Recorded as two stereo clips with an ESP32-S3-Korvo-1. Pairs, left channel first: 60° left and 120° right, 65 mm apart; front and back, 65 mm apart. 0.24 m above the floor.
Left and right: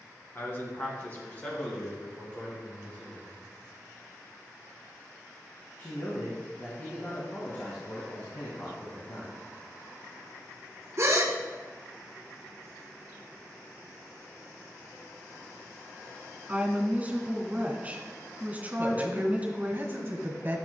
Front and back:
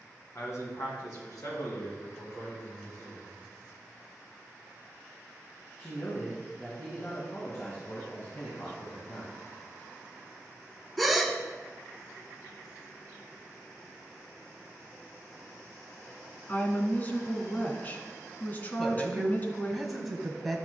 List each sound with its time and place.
0.3 s a man speaking: 20° left, 2 m; by 3.3 s 15° right, 6 m
5.8 s a man speaking: 10° left, 2 m
11.0 s a gasp: 90° right, 0.9 m
16.5 s a woman speaking: 55° right, 2 m
18.8 s a woman speaking: 90° right, 1.5 m